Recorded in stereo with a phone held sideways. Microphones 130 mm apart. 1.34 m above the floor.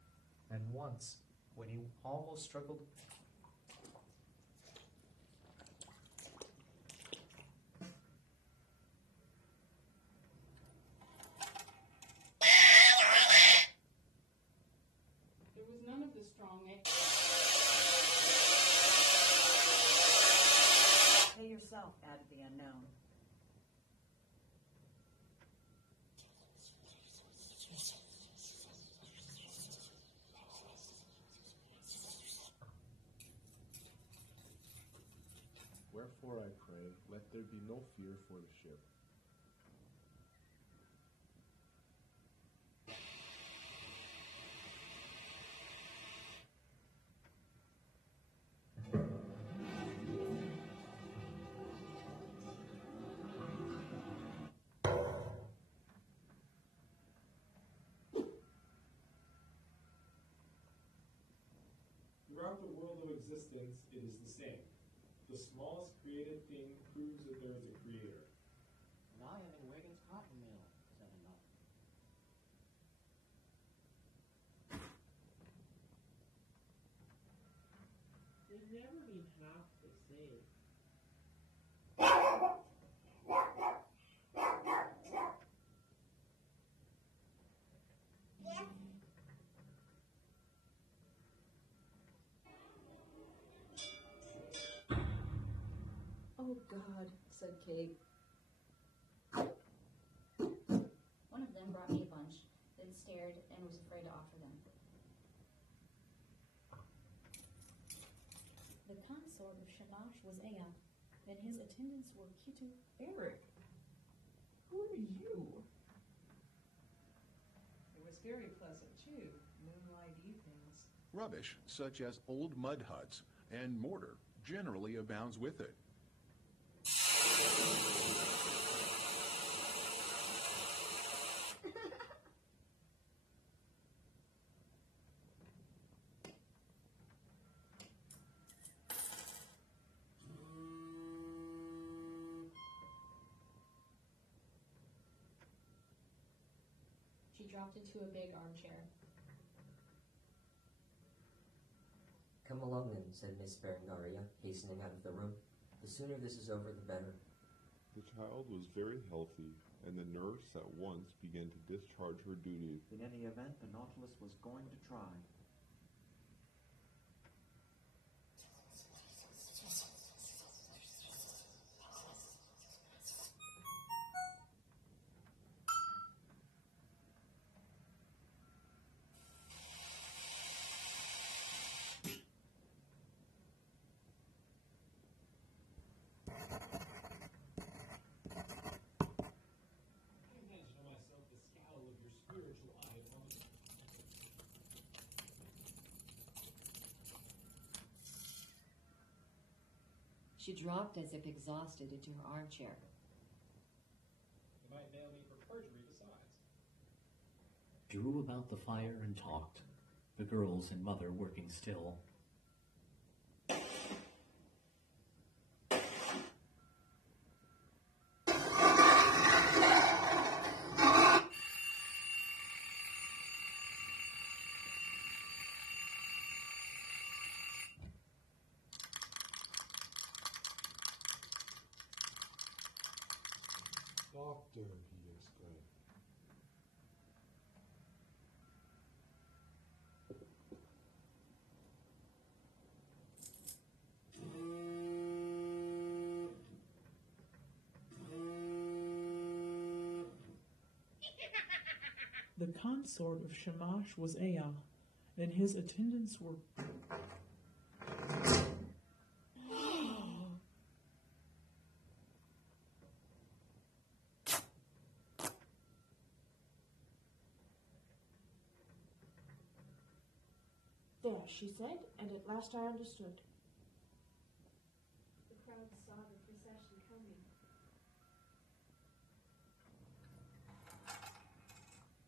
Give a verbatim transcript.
And once, when he almost struggled, there was none of the strong echo. Say yourself, add the unknown. Wherefore I pray, let there be no fear for the ship. Throughout the world of existence, it is the same. The smallest created thing proves that there is a creator. And I am in Wiggins Cotton Mill, said another. They've never been half the same. Oh, God, said Kate. One of them brought me a bunch, then stared and was afraid to offer them. The consort of Shanash was Ea, and his attendants were Kitu. Eric, who are you? It was very pleasant, too. Moonlight evenings. Rubbish, such as old mud huts and mortar, generally abounds with it. She dropped into a big armchair. Come along then, said Miss Berengaria, hastening out of the room. The sooner this is over, the better. The child was very healthy, and the nurse at once began to discharge her duty. In any event, the Nautilus was going to try. She dropped as if exhausted into her armchair. You might nail me for perjury besides. Drew about the fire and talked, the girls and mother working still. Doctor, he exclaimed. The consort of Shamash was Ea, and his attendants were... There, she said, and at last I understood. The crowd saw the procession coming.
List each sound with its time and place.
0.5 s a man speaking: 20° right (ahead or behind), 2.5 m; by 2.9 s 10° left (ahead or behind), 3 m
3.0 s footsteps: 65° left (ahead or behind), 4 m; by 7.5 s 25° right (ahead or behind), 1.4 m
7.8 s a snare drum: 20° right (ahead or behind), 0.9 m
10.3 s a dropped coin: 55° right (ahead or behind), 1.2 m
12.4 s a shout: 65° right (ahead or behind), 0.7 m
15.6 s a woman speaking: 65° right (ahead or behind), 3.5 m
16.9 s hammering: 50° left (ahead or behind), 2.5 m
21.4 s a woman speaking: 20° left (ahead or behind), 3 m
26.2 s whispering: 55° right (ahead or behind), 1.0 m
32.6 s keys jangling: 40° right (ahead or behind), 6 m
35.9 s a man speaking: 50° left (ahead or behind), 1.0 m
42.9 s a hiss: 80° left, 9.5 m
48.8 s a toilet flushing: 5° right (ahead or behind), 0.9 m
54.8 s a thud: 30° right (ahead or behind), 2 m
58.1 s a whoosh: 45° left (ahead or behind), 0.8 m
62.3 s a man speaking: 80° left, 9.5 m
69.1 s a man speaking: 25° right (ahead or behind), 5.5 m
74.7 s a whoosh: 15° right (ahead or behind), 0.7 m
78.5 s a woman speaking: 65° left (ahead or behind), 9 m
82.0 s a dog barking: 65° right (ahead or behind), 6.5 m
88.4 s a child speaking: 60° right (ahead or behind), 1.2 m
92.5 s a bell: 85° left, 10 m
94.9 s an explosion: 40° right (ahead or behind), 7 m
96.4 s a woman speaking: 35° left (ahead or behind), 2.5 m
99.3 s tape being pulled: 20° right (ahead or behind), 2.5 m
101.3 s a woman speaking: 40° left (ahead or behind), 3 m
106.7 s keys jangling: 60° left (ahead or behind), 1.7 m
108.9 s a woman speaking: 70° right (ahead or behind), 3 m
113.0 s a woman speaking: 65° right (ahead or behind), 5 m
117.9 s a woman speaking: 80° left, 2.5 m
121.1 s a man speaking: 5° right (ahead or behind), 0.6 m
126.8 s frying: 50° left (ahead or behind), 2.5 m
131.6 s laughter: 20° right (ahead or behind), 1.6 m
136.2 s chopping: 30° left (ahead or behind), 2 m
138.1 s a dropped coin: 50° left (ahead or behind), 2.5 m
140.2 s a phone buzzing: 40° right (ahead or behind), 6 m
142.6 s a piano: 80° left, 7.5 m
147.3 s a woman speaking: 80° right, 3 m
152.4 s a man speaking: 30° right (ahead or behind), 3 m
157.9 s a man speaking: 65° right (ahead or behind), 0.7 m
162.9 s a man speaking: 25° left (ahead or behind), 1.5 m
168.4 s whispering: 75° left (ahead or behind), 2.5 m
173.4 s a ringtone: 35° left (ahead or behind), 3 m
175.7 s a bell: 75° left (ahead or behind), 4 m
179.1 s keys jangling: 80° left, 6 m
182.0 s a clunk: 5° right (ahead or behind), 1.1 m
185.8 s writing: 20° right (ahead or behind), 0.5 m
190.3 s a man speaking: 70° left (ahead or behind), 9.5 m
192.3 s keys jangling: 50° right (ahead or behind), 0.9 m
197.9 s a dropped coin: 30° left (ahead or behind), 1.9 m
200.4 s a woman speaking: 50° right (ahead or behind), 1.4 m
204.6 s a man speaking: 80° right, 5.5 m
207.9 s a man speaking: 70° left (ahead or behind), 1.3 m
213.5 s a gunshot: 65° left (ahead or behind), 1.2 m
218.3 s a sliding door: 30° right (ahead or behind), 1.1 m
221.3 s a phone ringing: 5° left (ahead or behind), 3.5 m
227.8 s ticking: 40° left (ahead or behind), 1.0 m
234.1 s a man speaking: 60° right (ahead or behind), 3 m
240.1 s a dropped coin: 45° right (ahead or behind), 0.9 m
244.1 s a phone buzzing: 85° left, 2.5 m
251.0 s laughter: 75° left (ahead or behind), 1.0 m
252.4 s a woman speaking: 65° left (ahead or behind), 1.0 m
256.6 s a rattle: 20° right (ahead or behind), 1.0 m
259.4 s a gasp: 70° left (ahead or behind), 0.8 m
264.3 s tearing paper: 5° right (ahead or behind), 0.9 m
271.0 s a woman speaking: 45° right (ahead or behind), 2 m
275.3 s a woman speaking: 75° left (ahead or behind), 9.5 m
279.8 s a dropped coin: 5° left (ahead or behind), 4 m